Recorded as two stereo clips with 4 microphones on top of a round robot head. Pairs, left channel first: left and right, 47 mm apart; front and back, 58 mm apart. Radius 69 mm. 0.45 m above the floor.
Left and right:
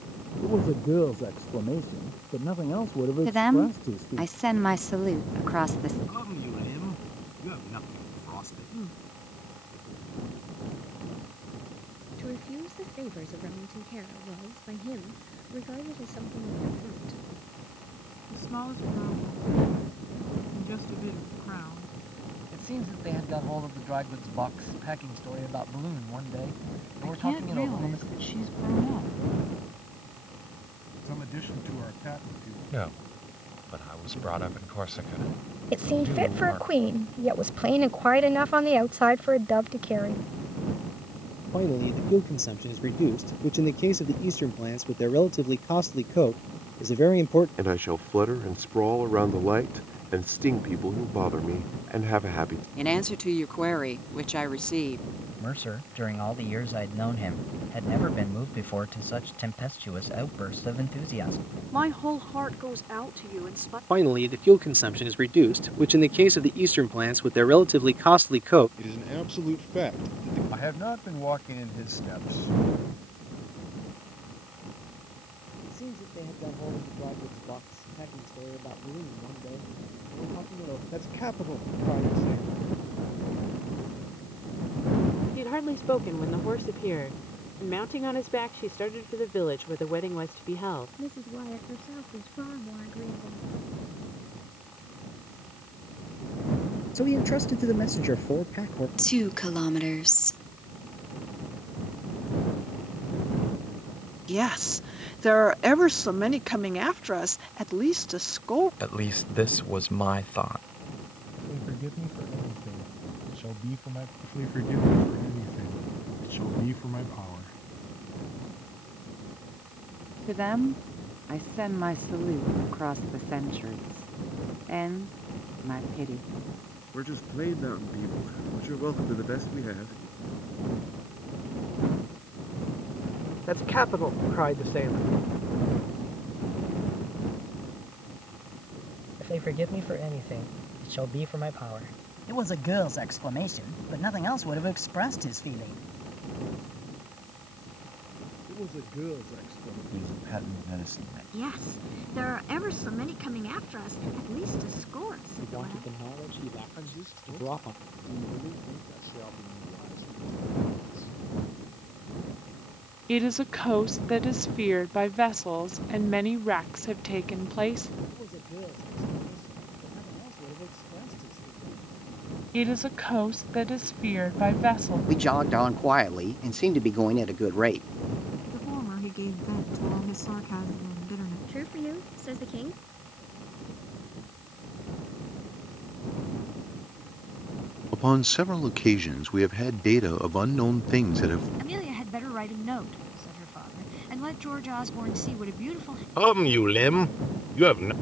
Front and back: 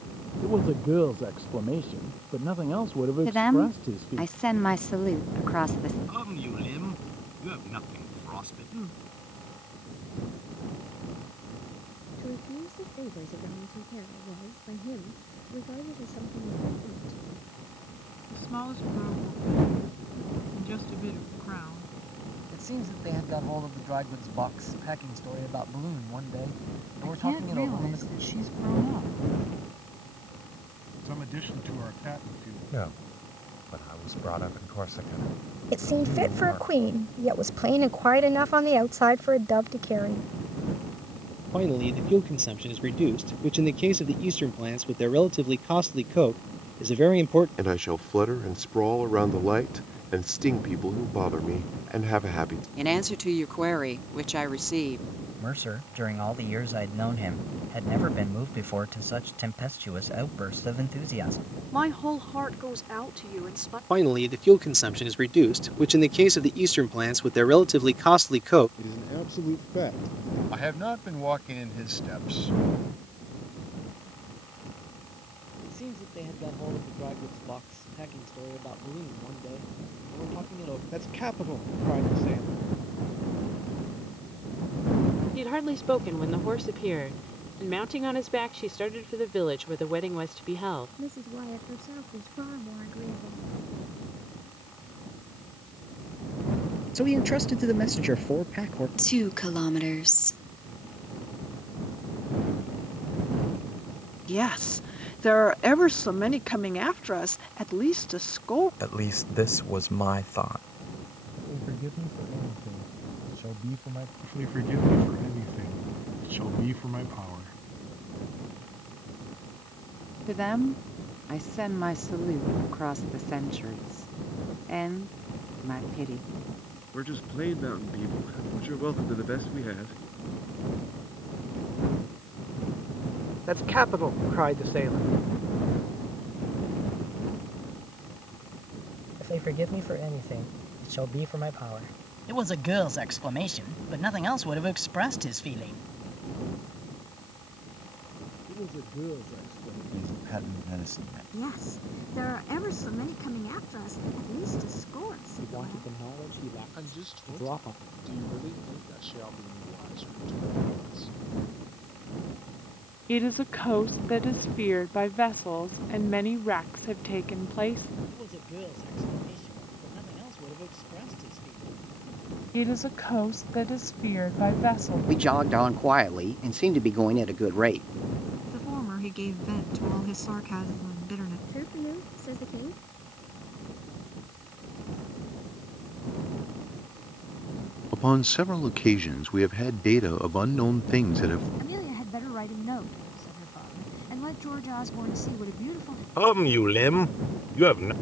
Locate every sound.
0.4 s a man speaking: 120° left
3.2 s a woman speaking: 15° right
6.1 s a man speaking: 115° left
12.2 s a woman speaking: 15° right
18.3 s a woman speaking: 60° left
22.5 s a man speaking: 150° right
27.0 s a woman speaking: 155° left
31.1 s a man speaking: 130° left
32.7 s a man speaking: 10° left
35.7 s a woman speaking: 155° right
41.5 s a man speaking: 110° left
47.6 s a man speaking: 105° right
52.8 s a woman speaking: 105° left
55.4 s a man speaking: 140° left
61.7 s a woman speaking: 115° right
63.9 s a man speaking: 95° right
68.8 s a man speaking: 15° right
70.5 s a man speaking: 105° left
75.6 s a man speaking: 80° left
80.9 s a man speaking: 85° left
85.3 s a woman speaking: 100° left
91.0 s a woman speaking: 160° left
97.0 s a man speaking: 95° left
99.0 s a woman speaking: 45° left
104.3 s a woman speaking: 25° right
108.8 s a man speaking: 35° left
111.4 s a man speaking: 170° right
114.2 s a man speaking: 130° left
120.3 s a woman speaking: 100° right
126.9 s a man speaking: 65° left
133.5 s a man speaking: 130° left
139.2 s a man speaking: 145° right
142.3 s a man speaking: 100° left
148.5 s a man speaking: 20° right
149.9 s a man speaking: 135° right
151.3 s a woman speaking: 30° right
155.4 s a man speaking: 45° left
156.7 s a man speaking: 105° left
163.1 s a woman speaking: 20° right
168.1 s a man speaking: 100° left
172.5 s a woman speaking: 30° right
175.1 s a man speaking: 150° left
178.5 s a woman speaking: 90° left
181.5 s a woman speaking: 15° right
187.9 s a man speaking: 30° left
191.6 s a woman speaking: 15° right
196.2 s a man speaking: 35° left